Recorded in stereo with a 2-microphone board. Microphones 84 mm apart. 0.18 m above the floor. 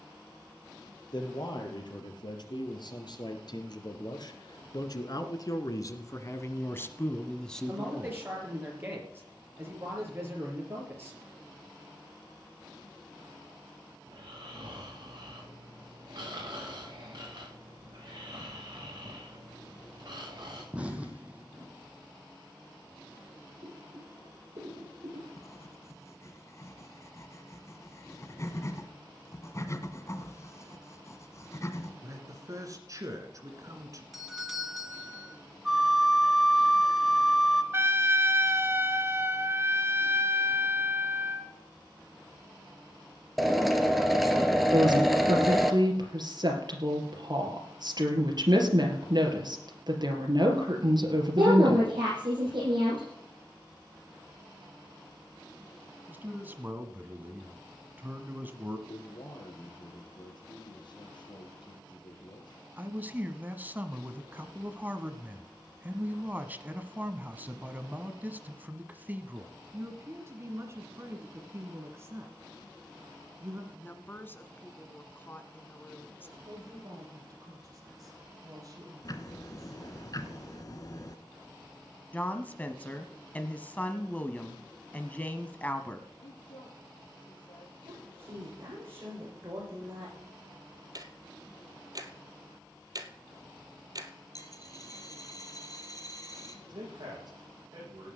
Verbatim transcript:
Then why, retorted Fledgeby, with some slight tinge of a blush, don't you out with your reason for having your spoon in the soup? The moment they sharpened their gaze, as he brought his visitor into focus. First church we come to. There was a perfectly perceptible pause, during which Miss Mapp noticed that there were no curtains over the window. They'll know where the cat stays and get me out. Mister smiled bitterly and turned to his work and wide. I was here last summer with a couple of Harvard men, and we lodged at a farmhouse about a mile distant from the cathedral. You appear to be much afraid that the king will accept. You have numbers of people who are caught in the ruins. They'll revive him to consciousness, or else you will. John Spencer and his son William and James Albert. Gee, I'm sure that Dorothy and I... As they passed, Edward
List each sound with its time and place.
1.1 s a man speaking: 60° left (ahead or behind), 4 m; by 8.2 s 10° right (ahead or behind), 1.1 m
7.7 s a man speaking: 25° right (ahead or behind), 5 m
14.0 s snoring: 50° right (ahead or behind), 7.5 m
20.7 s an explosion: 15° right (ahead or behind), 2 m
23.6 s boiling: 60° right (ahead or behind), 8.5 m
25.4 s writing: 35° left (ahead or behind), 1.4 m
32.0 s a man speaking: 40° right (ahead or behind), 1.9 m
34.1 s a doorbell: 5° right (ahead or behind), 1.9 m
35.6 s a flute: centre (ahead or behind), 1.2 m
37.7 s a trumpet: 30° right (ahead or behind), 2.5 m
43.4 s a drill: centre (ahead or behind), 1.5 m
44.7 s a woman speaking: 55° right (ahead or behind), 3.5 m
51.4 s a woman speaking: 65° right (ahead or behind), 9.5 m
56.1 s a man speaking: 20° right (ahead or behind), 1.5 m
58.9 s a man speaking: 70° left (ahead or behind), 3.5 m
62.8 s a man speaking: 20° right (ahead or behind), 1.1 m
69.7 s a woman speaking: 30° right (ahead or behind), 1.5 m
73.7 s a woman speaking: 25° left (ahead or behind), 1.4 m
76.5 s a woman speaking: 45° right (ahead or behind), 4.5 m
79.0 s ticking: 50° left (ahead or behind), 1.4 m
82.1 s a woman speaking: 20° left (ahead or behind), 1.0 m
86.2 s a woman speaking: 70° left (ahead or behind), 4.5 m
87.8 s a woman speaking: 30° right (ahead or behind), 9 m
91.0 s ticking: 45° right (ahead or behind), 1.4 m
94.3 s a dropped coin: 50° left (ahead or behind), 2.5 m
96.7 s a man speaking: 50° right (ahead or behind), 7 m